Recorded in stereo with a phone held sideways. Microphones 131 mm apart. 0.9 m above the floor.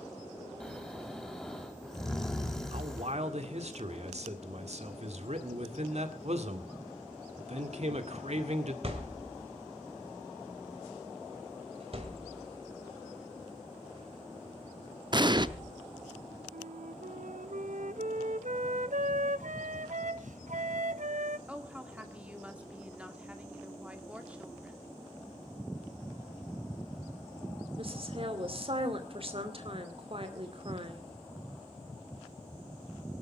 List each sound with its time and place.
0.6 s snoring: centre (ahead or behind), 2 m
2.7 s a man speaking: 60° right (ahead or behind), 1.9 m
8.8 s a thud: 50° right (ahead or behind), 2.5 m
15.1 s an explosion: 35° right (ahead or behind), 0.5 m
16.5 s a flute: 80° right, 0.6 m
21.5 s a woman speaking: 10° right (ahead or behind), 2.0 m
27.8 s a woman speaking: 45° right (ahead or behind), 2.5 m